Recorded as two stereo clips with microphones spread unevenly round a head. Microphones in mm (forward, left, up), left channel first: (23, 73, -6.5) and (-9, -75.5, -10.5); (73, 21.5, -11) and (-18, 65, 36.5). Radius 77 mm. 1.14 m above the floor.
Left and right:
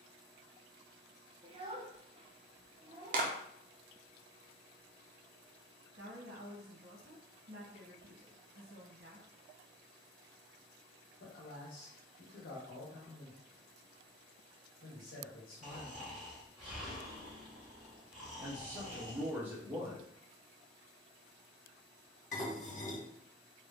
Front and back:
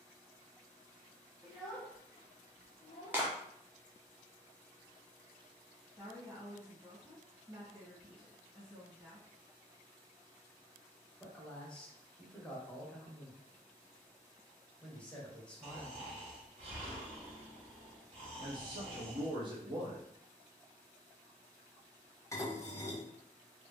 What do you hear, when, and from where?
1.4 s a child speaking: 155° right, 0.6 m; by 3.2 s 35° right, 0.8 m
3.1 s a clap: 115° right, 0.5 m
6.0 s a woman speaking: 120° right, 1.5 m
11.2 s a man speaking: 45° left, 1.4 m
15.6 s snoring: 170° left, 1.6 m
18.4 s a man speaking: 160° right, 0.6 m
22.3 s dishes clattering: 40° left, 1.4 m